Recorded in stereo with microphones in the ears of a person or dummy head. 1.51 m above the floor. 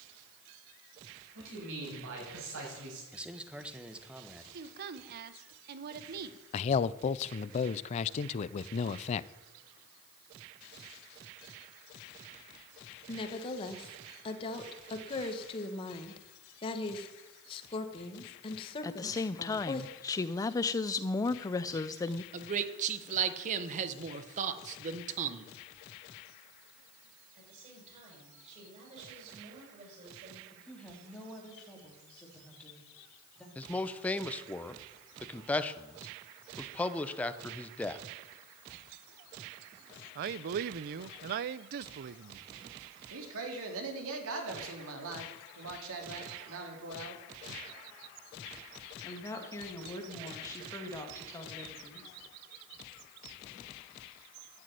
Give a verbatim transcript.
What do you mean by precisely? As soon as Carson and his comrade Liu Kang asked, and what of me? A hail of bolts from the bows crashed into it with no effect. Nevertheless, a doubt occurs to the mind. That is, scorpions and serpents. At the same time, she lavishes more caresses than... A great chief like him has more thoughts than tongue. At the same time, she lavishes more caresses than... You have no other trouble, said the hunter. His most famous work, The Confessions, was published after his death. I ain't believing you, and I ain't disbelieving you. He's crazier than anything I've ever seen in my life. Watch that night, not in four hours. And without hearing a word more, she hurried off to tell the everything.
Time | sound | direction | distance
1.4 | a man speaking | 75° right (ahead or behind) | 8.5 m
3.1 | a man speaking | 5° right (ahead or behind) | 1.4 m
4.5 | a woman speaking | 55° right (ahead or behind) | 1.1 m
6.5 | a man speaking | 40° left (ahead or behind) | 0.6 m
13.1 | a woman speaking | 30° left (ahead or behind) | 1.7 m
18.8 | a woman speaking | 20° left (ahead or behind) | 0.6 m
22.3 | a man speaking | 45° right (ahead or behind) | 1.3 m
27.3 | a woman speaking | 40° right (ahead or behind) | 8 m
30.5 | a woman speaking | 10° left (ahead or behind) | 3.5 m
33.5 | a man speaking | 10° left (ahead or behind) | 1.0 m
40.1 | a man speaking | 45° right (ahead or behind) | 0.6 m
43.1 | a man speaking | 80° right | 3.5 m
49.0 | a woman speaking | 20° left (ahead or behind) | 2.5 m